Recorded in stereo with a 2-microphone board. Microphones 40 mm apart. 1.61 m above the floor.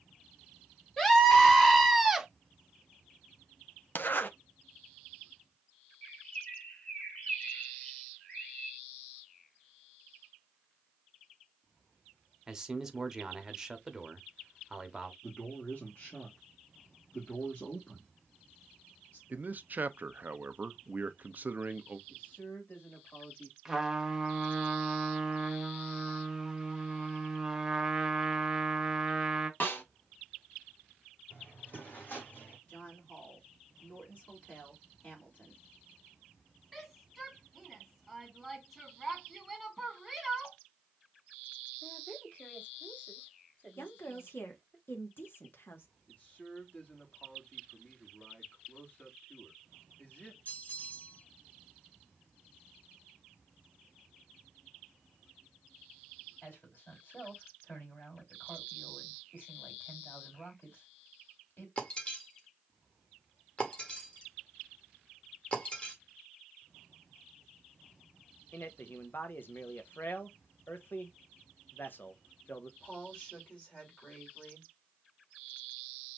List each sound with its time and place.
1.0 s a scream: 15° left (ahead or behind), 1.5 m; by 2.3 s 5° right (ahead or behind), 0.9 m
4.0 s a zipper: 45° left (ahead or behind), 0.6 m
6.0 s a bird: 35° left (ahead or behind), 3.5 m
12.5 s a man speaking: 10° right (ahead or behind), 1.0 m
15.2 s a man speaking: 35° left (ahead or behind), 1.8 m
19.3 s a man speaking: 45° right (ahead or behind), 0.6 m
22.1 s a man speaking: 40° left (ahead or behind), 3.5 m
23.6 s a trumpet: 10° right (ahead or behind), 1.0 m
29.6 s a snare drum: 60° left (ahead or behind), 1.9 m
31.3 s footsteps: 55° left (ahead or behind), 3.5 m; by 32.6 s 45° left (ahead or behind), 3.5 m
32.7 s a woman speaking: 40° left (ahead or behind), 3.5 m
36.7 s a shout: 10° left (ahead or behind), 2.5 m
41.8 s a woman speaking: 40° left (ahead or behind), 4 m
43.8 s a woman speaking: 65° left (ahead or behind), 1.5 m
46.1 s a man speaking: 35° left (ahead or behind), 2 m
50.5 s a bell: 45° left (ahead or behind), 1.1 m
56.4 s a man speaking: 45° left (ahead or behind), 4 m
61.8 s breaking glass: 25° left (ahead or behind), 1.6 m
68.5 s a man speaking: 55° left (ahead or behind), 1.0 m
72.8 s a woman speaking: 30° left (ahead or behind), 3.5 m